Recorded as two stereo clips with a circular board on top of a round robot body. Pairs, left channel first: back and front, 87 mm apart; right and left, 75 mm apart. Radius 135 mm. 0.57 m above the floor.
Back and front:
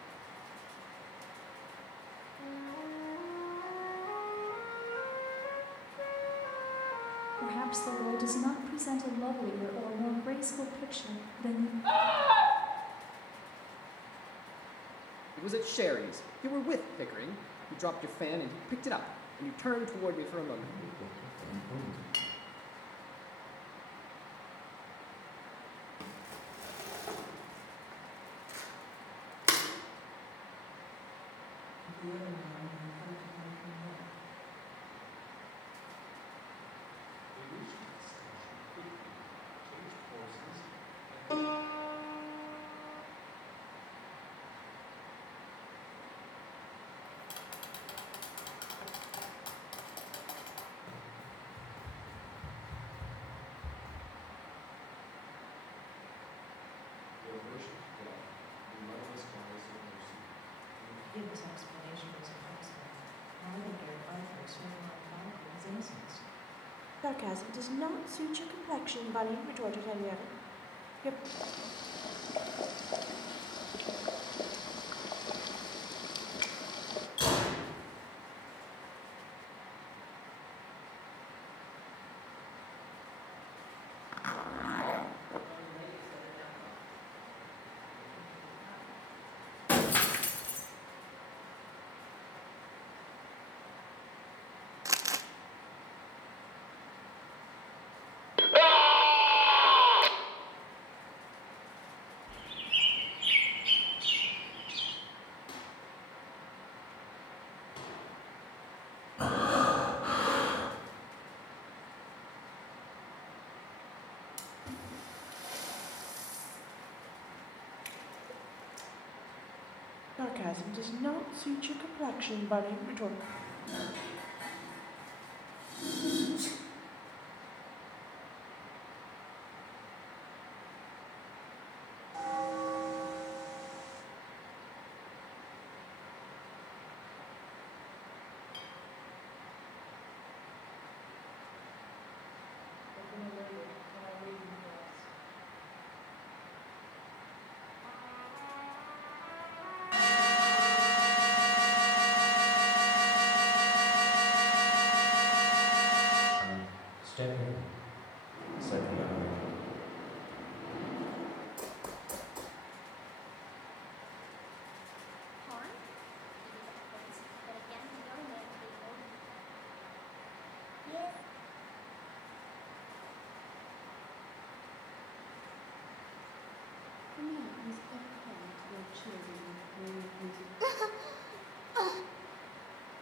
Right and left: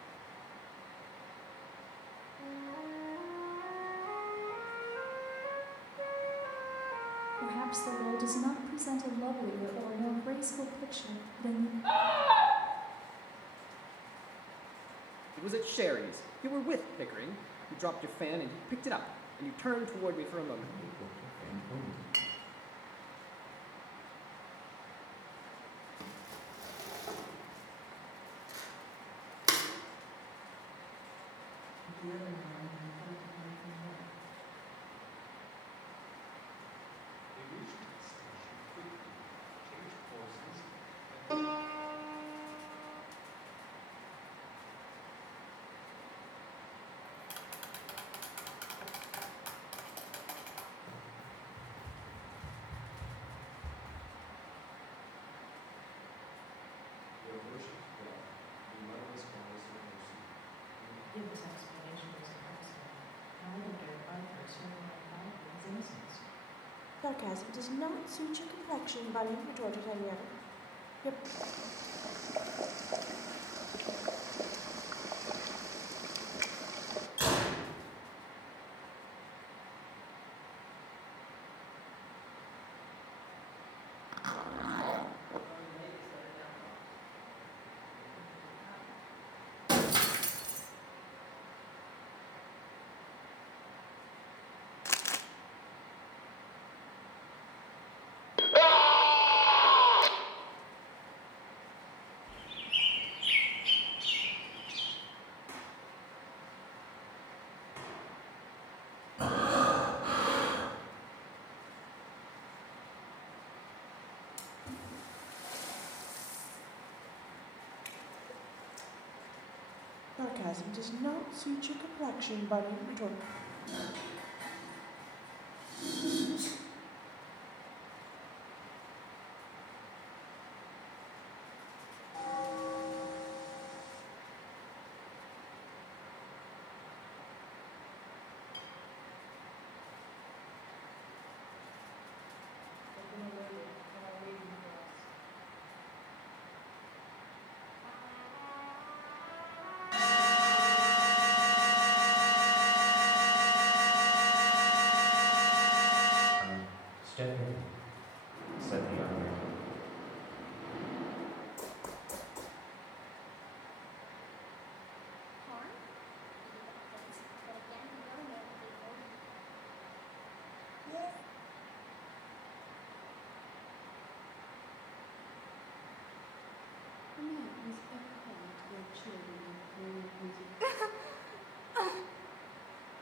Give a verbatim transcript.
Perhaps the world does not present a lovelier or more graceful picture than... It was at Sherry's. You were with Pickering. You dropped your fan and he picked it up, and you turned toward me for a moment. Gibbs' explanation was impossible. Neither dared Arthur swear on Falcon his innocence. Sarcasm does not suit your complexion, Bunny, retorted Henrietta. Yep. Sarcasm does not suit your complexion, Bunny, retorted. Stephanie, said the young man. Harm? But again, you're meant to be old. Yes. The man was very kind to their children and very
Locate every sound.
2.4 s a flute: 135° left, 0.7 m
7.4 s a woman speaking: 100° left, 1.9 m
11.8 s a scream: 25° left, 3.5 m
15.4 s a man speaking: 135° left, 0.8 m
20.6 s a man speaking: 150° left, 3 m
22.1 s a clink: 135° left, 0.8 m
26.0 s crumpling: 55° left, 1.7 m
31.8 s a woman speaking: 10° left, 3 m
37.3 s a man speaking: 15° left, 2.5 m
41.3 s a piano: 125° left, 1.1 m
47.0 s tapping: 160° left, 1.4 m
50.9 s running footsteps: 60° left, 3.5 m; by 54.1 s 55° left, 1.3 m
57.2 s a man speaking: 75° left, 4 m
61.0 s a woman speaking: 20° right, 2.5 m
67.0 s a woman speaking: 55° right, 1.2 m
71.2 s boiling: 140° left, 0.5 m
77.2 s a gunshot: 145° left, 4 m
84.1 s a zipper: 110° left, 0.6 m
85.4 s a man speaking: 30° left, 4.5 m
89.7 s breaking glass: 110° left, 1.2 m
94.8 s crumpling: 40° right, 0.5 m
98.4 s a scream: 60° right, 1.2 m
102.3 s a bird: 5° right, 1.9 m
105.5 s a gunshot: 150° left, 0.7 m
109.2 s breathing: 105° left, 2 m
114.4 s a splash: 35° right, 2 m
120.2 s a woman speaking: 70° left, 1.3 m
123.2 s dishes clattering: 110° left, 3 m
126.3 s a sneeze: 60° left, 4.5 m
132.1 s a bell: 50° right, 1.7 m
138.5 s a clink: 35° right, 1.6 m
142.9 s a woman speaking: 100° left, 3 m
147.8 s a trumpet: 60° left, 1.8 m
149.9 s an alarm: 65° left, 5 m
156.4 s a man speaking: 135° left, 4 m
158.3 s a splash: 120° left, 4 m
161.6 s running footsteps: 30° right, 2.5 m
165.4 s a woman speaking: 80° left, 1.8 m
170.9 s a child speaking: 60° left, 0.6 m
177.2 s a woman speaking: 20° right, 1.7 m
180.6 s a gasp: 35° left, 0.6 m